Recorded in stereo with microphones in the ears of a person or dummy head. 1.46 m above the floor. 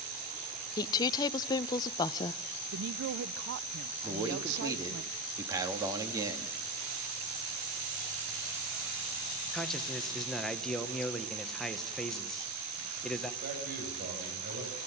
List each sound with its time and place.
0.8 s a woman speaking: 25° left (ahead or behind), 0.5 m
2.7 s a woman speaking: 65° right (ahead or behind), 0.6 m
4.0 s a man speaking: 20° right (ahead or behind), 2 m
9.5 s a man speaking: centre (ahead or behind), 1.5 m
13.4 s a man speaking: 55° right (ahead or behind), 8 m